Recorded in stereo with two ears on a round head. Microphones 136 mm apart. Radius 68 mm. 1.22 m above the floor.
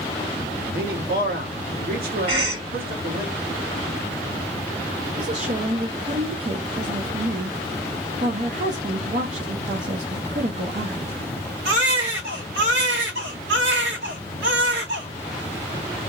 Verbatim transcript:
Leaning far out, reached around, pushed up the link. Is it showing with Kate this afternoon, while her husband watched the process with critical eyes?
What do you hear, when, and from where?
0.7 s a man speaking: 70° right (ahead or behind), 1.8 m
2.3 s a cough: 75° right (ahead or behind), 2 m
5.2 s a woman speaking: 50° right (ahead or behind), 0.7 m
11.7 s a baby crying: 85° right, 2 m